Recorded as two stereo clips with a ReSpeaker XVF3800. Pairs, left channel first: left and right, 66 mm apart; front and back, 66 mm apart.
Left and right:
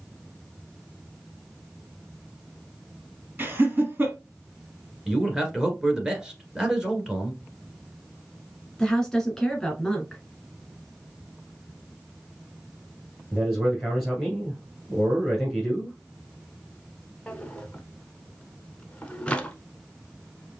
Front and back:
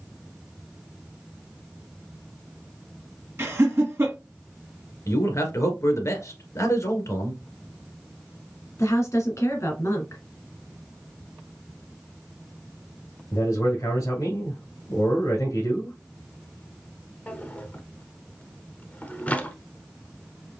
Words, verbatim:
You will have to hope for the best. That is all, Tom. The house doesn't care about Monk. That is where the counters help me. Or I think they do.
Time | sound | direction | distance
3.4 | laughter | 140° right | 2.5 m
5.1 | a man speaking | 15° right | 1.7 m
8.8 | a woman speaking | 5° left | 2 m
13.3 | a man speaking | 5° right | 1.9 m
17.3 | a drawer | 35° left | 0.8 m